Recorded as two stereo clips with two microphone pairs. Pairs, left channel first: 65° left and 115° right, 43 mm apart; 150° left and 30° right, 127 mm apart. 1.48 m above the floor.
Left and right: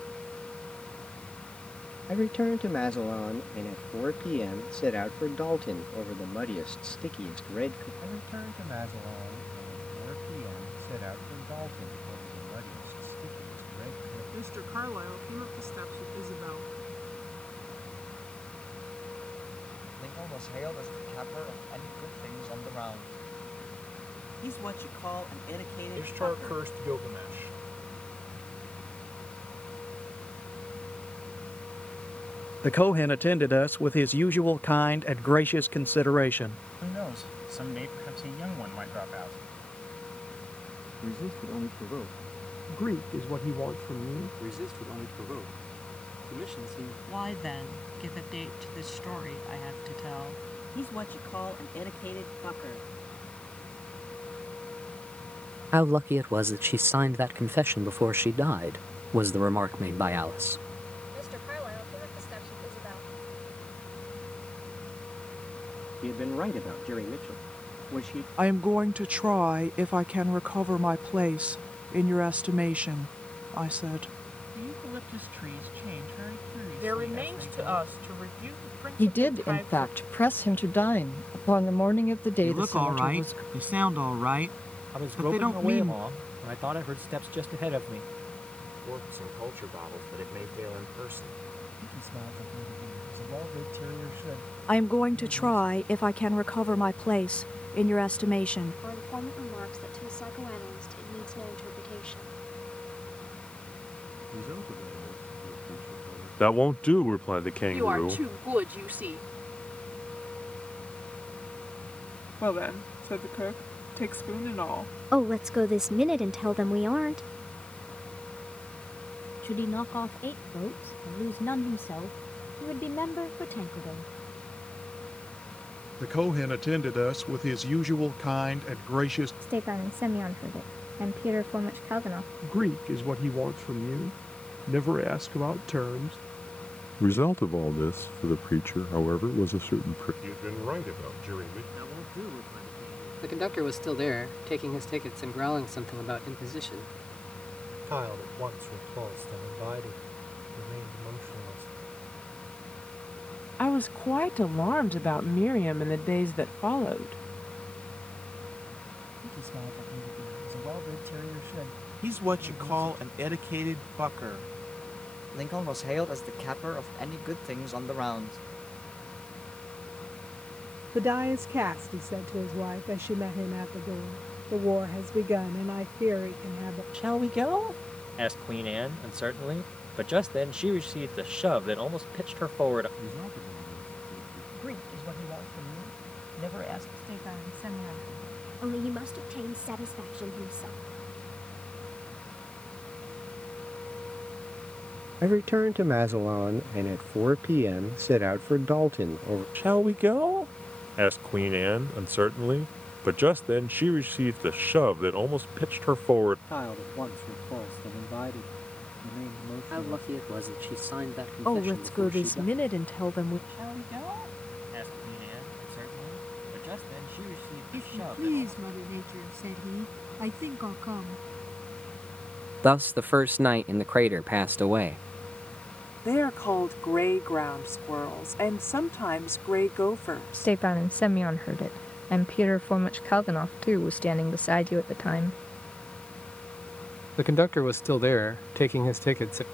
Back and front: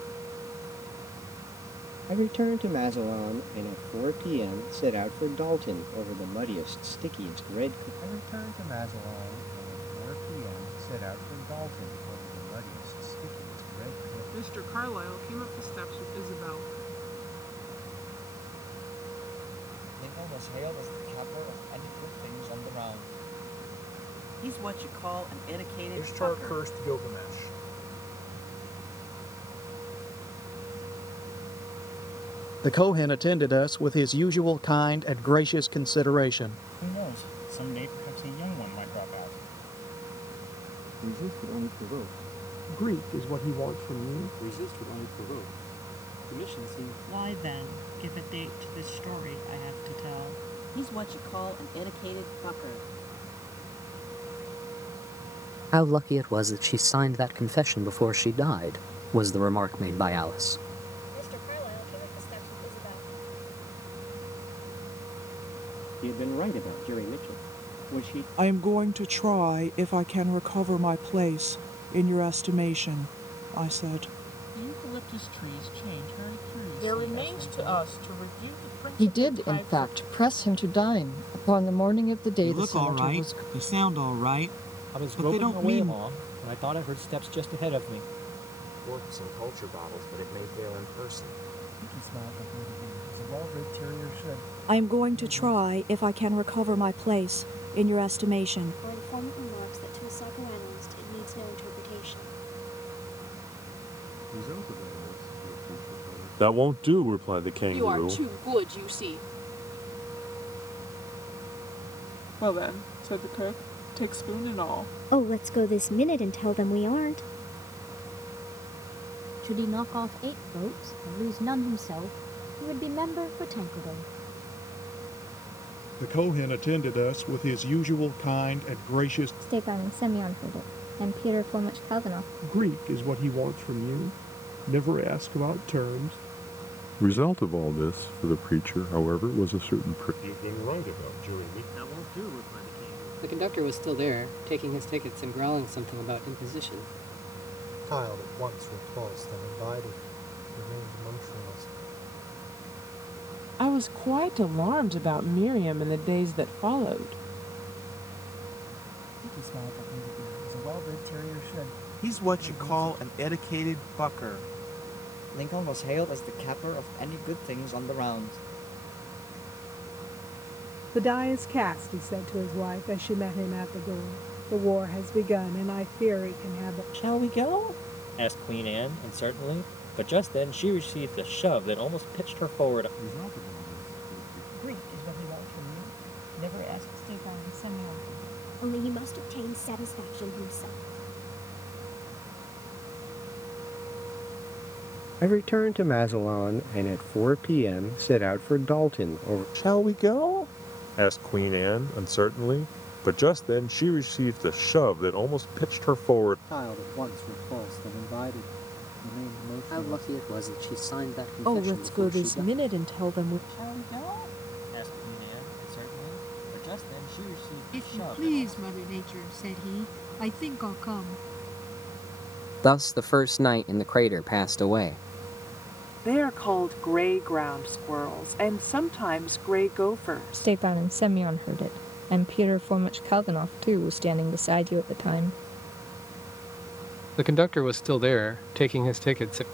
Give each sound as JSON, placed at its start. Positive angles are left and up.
{"t": 2.1, "sound": "a man speaking", "azimuth_deg": -5}
{"t": 8.0, "sound": "a man speaking", "azimuth_deg": -95}
{"t": 14.3, "sound": "a woman speaking", "azimuth_deg": -110}
{"t": 20.0, "sound": "a man speaking", "azimuth_deg": -5}
{"t": 24.4, "sound": "a man speaking", "azimuth_deg": 45}
{"t": 26.0, "sound": "a man speaking", "azimuth_deg": -145}
{"t": 32.6, "sound": "a man speaking", "azimuth_deg": 100}
{"t": 36.8, "sound": "a man speaking", "azimuth_deg": 165}
{"t": 41.0, "sound": "a man speaking", "azimuth_deg": -5}
{"t": 42.7, "sound": "a man speaking", "azimuth_deg": 105}
{"t": 44.4, "sound": "a man speaking", "azimuth_deg": 170}
{"t": 47.1, "sound": "a woman speaking", "azimuth_deg": -25}
{"t": 50.8, "sound": "a man speaking", "azimuth_deg": 100}
{"t": 55.7, "sound": "a man speaking", "azimuth_deg": -95}
{"t": 61.1, "sound": "a woman speaking", "azimuth_deg": 170}
{"t": 66.0, "sound": "a man speaking", "azimuth_deg": 145}
{"t": 68.4, "sound": "a woman speaking", "azimuth_deg": -60}
{"t": 74.5, "sound": "a woman speaking", "azimuth_deg": -160}
{"t": 76.8, "sound": "a woman speaking", "azimuth_deg": -160}
{"t": 79.0, "sound": "a woman speaking", "azimuth_deg": 95}
{"t": 82.4, "sound": "a man speaking", "azimuth_deg": -65}
{"t": 84.9, "sound": "a man speaking", "azimuth_deg": -70}
{"t": 88.8, "sound": "a man speaking", "azimuth_deg": -90}
{"t": 91.8, "sound": "a man speaking", "azimuth_deg": -105}
{"t": 94.7, "sound": "a woman speaking", "azimuth_deg": 0}
{"t": 98.8, "sound": "a woman speaking", "azimuth_deg": 130}
{"t": 104.3, "sound": "a man speaking", "azimuth_deg": -90}
{"t": 106.4, "sound": "a man speaking", "azimuth_deg": 5}
{"t": 107.7, "sound": "a woman speaking", "azimuth_deg": -70}
{"t": 112.4, "sound": "a woman speaking", "azimuth_deg": 100}
{"t": 115.1, "sound": "a woman speaking", "azimuth_deg": 165}
{"t": 119.4, "sound": "a woman speaking", "azimuth_deg": 30}
{"t": 126.0, "sound": "a man speaking", "azimuth_deg": 155}
{"t": 129.4, "sound": "a woman speaking", "azimuth_deg": -80}
{"t": 132.4, "sound": "a man speaking", "azimuth_deg": -40}
{"t": 137.0, "sound": "a man speaking", "azimuth_deg": 80}
{"t": 140.2, "sound": "a man speaking", "azimuth_deg": 170}
{"t": 141.8, "sound": "a man speaking", "azimuth_deg": -120}
{"t": 143.2, "sound": "a man speaking", "azimuth_deg": -20}
{"t": 147.9, "sound": "a man speaking", "azimuth_deg": -90}
{"t": 153.6, "sound": "a woman speaking", "azimuth_deg": 15}
{"t": 159.2, "sound": "a man speaking", "azimuth_deg": -100}
{"t": 162.0, "sound": "a man speaking", "azimuth_deg": -145}
{"t": 165.3, "sound": "a man speaking", "azimuth_deg": 155}
{"t": 170.9, "sound": "a woman speaking", "azimuth_deg": -105}
{"t": 176.9, "sound": "a man speaking", "azimuth_deg": 175}
{"t": 183.0, "sound": "a man speaking", "azimuth_deg": -140}
{"t": 184.5, "sound": "a man speaking", "azimuth_deg": -25}
{"t": 187.0, "sound": "a woman speaking", "azimuth_deg": -70}
{"t": 188.6, "sound": "a woman speaking", "azimuth_deg": 180}
{"t": 195.2, "sound": "a man speaking", "azimuth_deg": -135}
{"t": 199.6, "sound": "a man speaking", "azimuth_deg": -155}
{"t": 206.5, "sound": "a man speaking", "azimuth_deg": 95}
{"t": 209.7, "sound": "a man speaking", "azimuth_deg": -155}
{"t": 211.4, "sound": "a woman speaking", "azimuth_deg": 15}
{"t": 213.5, "sound": "a man speaking", "azimuth_deg": -155}
{"t": 217.7, "sound": "a woman speaking", "azimuth_deg": -125}
{"t": 222.6, "sound": "a man speaking", "azimuth_deg": -155}
{"t": 226.1, "sound": "a woman speaking", "azimuth_deg": 70}
{"t": 230.3, "sound": "a woman speaking", "azimuth_deg": 5}
{"t": 237.2, "sound": "a man speaking", "azimuth_deg": 70}